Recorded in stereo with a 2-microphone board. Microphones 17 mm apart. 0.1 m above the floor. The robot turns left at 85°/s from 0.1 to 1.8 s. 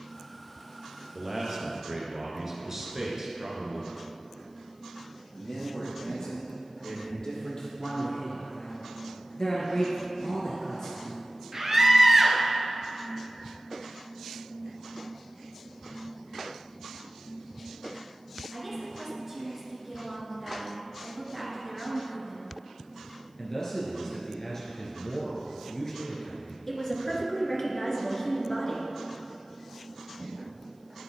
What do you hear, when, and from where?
1.1 s a man speaking: 5° right (ahead or behind), 1.4 m; by 3.9 s 20° right (ahead or behind), 1.4 m
5.3 s a man speaking: 50° left (ahead or behind), 3 m
7.8 s a man speaking: 40° left (ahead or behind), 1.3 m
11.5 s a scream: 20° right (ahead or behind), 1.3 m
18.5 s a woman speaking: 5° right (ahead or behind), 1.5 m
23.4 s a man speaking: 30° left (ahead or behind), 1.5 m
26.7 s a woman speaking: 25° left (ahead or behind), 1.6 m